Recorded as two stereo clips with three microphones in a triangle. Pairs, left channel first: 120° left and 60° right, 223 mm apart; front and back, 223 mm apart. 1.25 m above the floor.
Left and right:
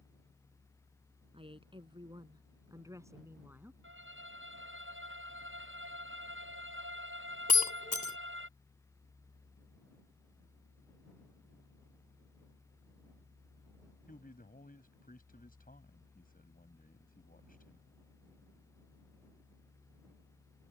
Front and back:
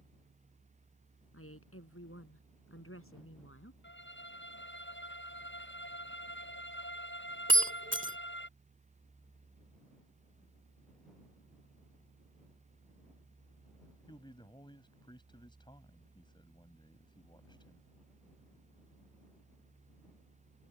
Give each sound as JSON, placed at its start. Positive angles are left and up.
{"t": 1.3, "sound": "a woman speaking", "azimuth_deg": 5}
{"t": 3.8, "sound": "a violin", "azimuth_deg": -35}
{"t": 7.5, "sound": "breaking glass", "azimuth_deg": 170}
{"t": 14.1, "sound": "a man speaking", "azimuth_deg": 70}